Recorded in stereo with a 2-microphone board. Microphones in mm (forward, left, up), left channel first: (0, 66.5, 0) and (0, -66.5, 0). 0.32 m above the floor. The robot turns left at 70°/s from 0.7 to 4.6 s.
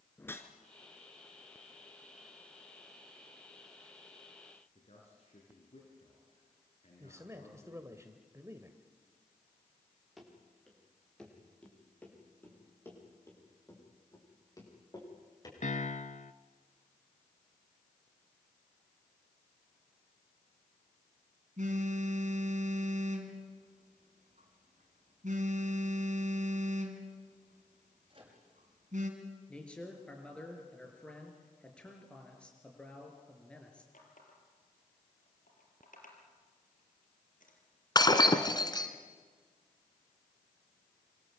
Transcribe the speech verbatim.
The cement is the relation they're leaving. Nature, our mother and our friend, had turned on us a brow of menace.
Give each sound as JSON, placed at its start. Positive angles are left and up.
{"t": 0.2, "sound": "a whoosh", "side_deg": 15, "distance_m": 1.8}
{"t": 4.8, "sound": "a man speaking", "side_deg": 50, "distance_m": 5.0}
{"t": 7.0, "sound": "a man speaking", "side_deg": -20, "distance_m": 1.4}
{"t": 10.2, "sound": "running footsteps", "side_deg": 0, "distance_m": 7.5}
{"t": 15.6, "sound": "a piano", "side_deg": 60, "distance_m": 0.9}
{"t": 21.6, "sound": "a phone buzzing", "side_deg": -65, "distance_m": 3.0}
{"t": 28.1, "sound": "a microwave", "side_deg": -35, "distance_m": 6.0}
{"t": 29.5, "sound": "a man speaking", "side_deg": 10, "distance_m": 5.5}
{"t": 33.9, "sound": "a running tap", "side_deg": 75, "distance_m": 5.0}
{"t": 38.0, "sound": "breaking glass", "side_deg": 30, "distance_m": 1.6}